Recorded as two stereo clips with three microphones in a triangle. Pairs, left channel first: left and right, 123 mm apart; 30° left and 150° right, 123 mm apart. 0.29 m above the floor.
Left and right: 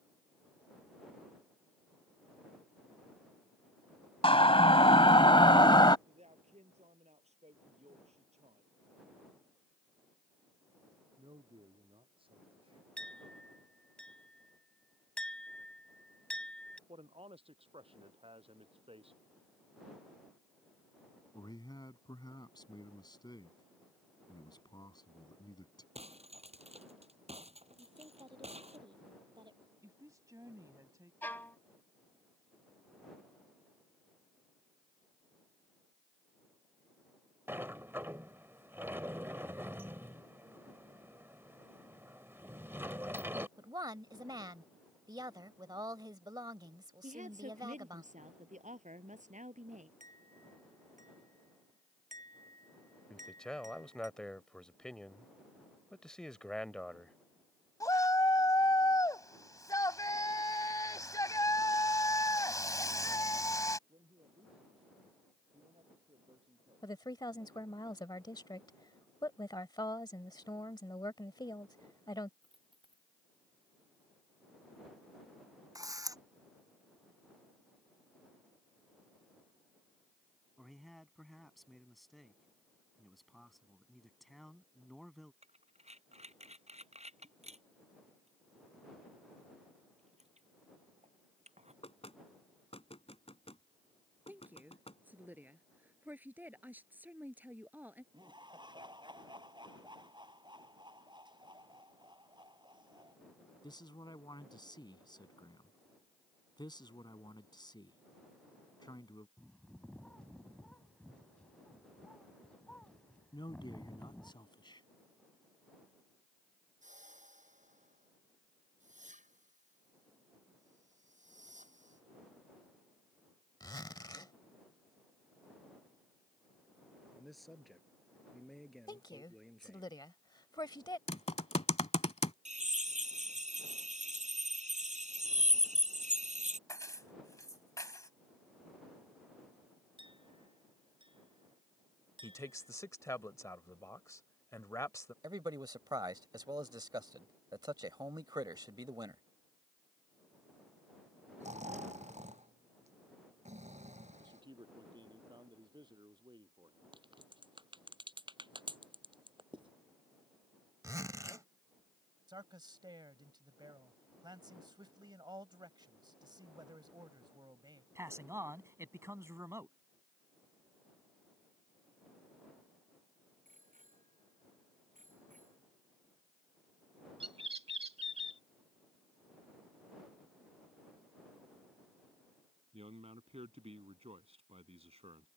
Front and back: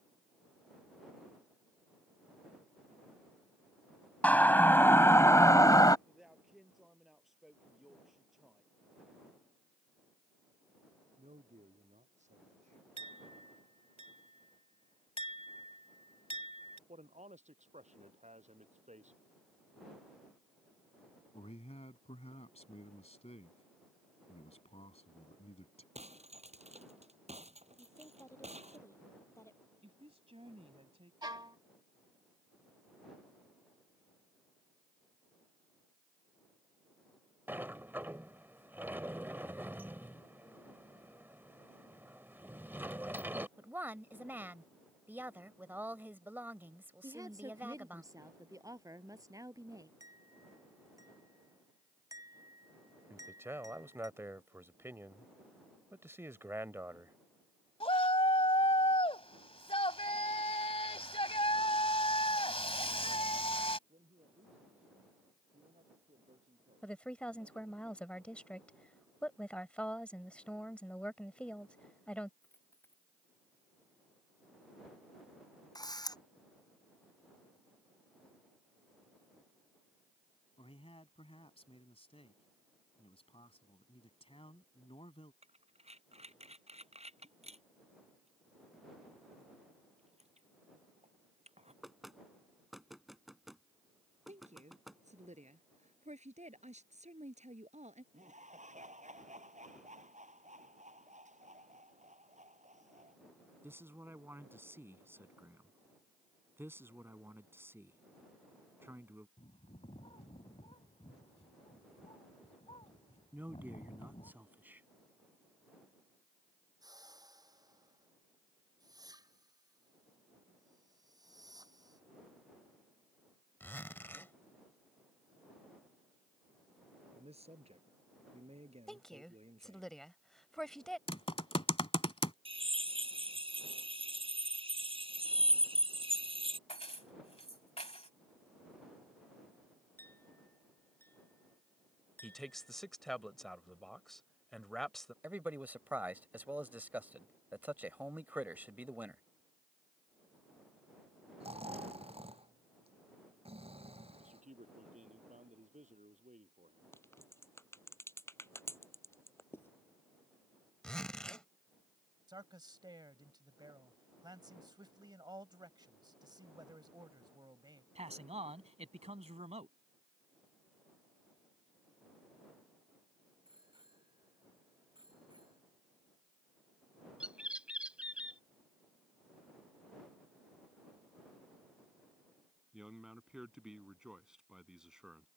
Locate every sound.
4.2 s a siren: 105° left; by 6.0 s 70° left
6.1 s a man speaking: 65° right
11.2 s a man speaking: 135° right
13.0 s a clink: 10° left
16.9 s a man speaking: 130° right
21.3 s a man speaking: 40° left
25.9 s breaking glass: 125° right
27.8 s a woman speaking: 40° right
29.8 s a woman speaking: 145° right
31.2 s a violin: 165° left
37.5 s a sliding door: 115° right
43.6 s a woman speaking: 90° right
47.0 s a woman speaking: 90° right
50.0 s a clink: 90° right
53.1 s a man speaking: 170° left
57.8 s a shout: 35° left
63.9 s a man speaking: 130° right
66.8 s a woman speaking: 105° left
72.4 s a dropped coin: 40° right
75.8 s a camera shutter: 30° right
80.6 s a man speaking: straight ahead
85.4 s breathing: 120° right
91.8 s knocking: 120° left
94.3 s a woman speaking: 165° right
98.1 s laughter: 140° right
103.6 s a man speaking: 140° left
109.4 s a bird: 10° left
113.3 s a man speaking: 135° left
116.8 s a whoosh: 90° right
123.6 s a zipper: 85° left
127.2 s a man speaking: straight behind
128.9 s a woman speaking: 115° left
131.1 s typing on a keyboard: 65° left
132.4 s a drill: 105° right
136.7 s keys jangling: 35° left
140.0 s a clink: 45° right
142.2 s a man speaking: 115° left
145.2 s a man speaking: 85° right
151.4 s snoring: 115° right
154.2 s a man speaking: 145° right
156.9 s a crack: 40° right
159.5 s writing: 40° right
160.8 s a zipper: 50° right
162.3 s a man speaking: 120° right
167.9 s a man speaking: 155° right
173.4 s a bicycle bell: 100° right
177.2 s a bird: 70° right
182.7 s a man speaking: 65° right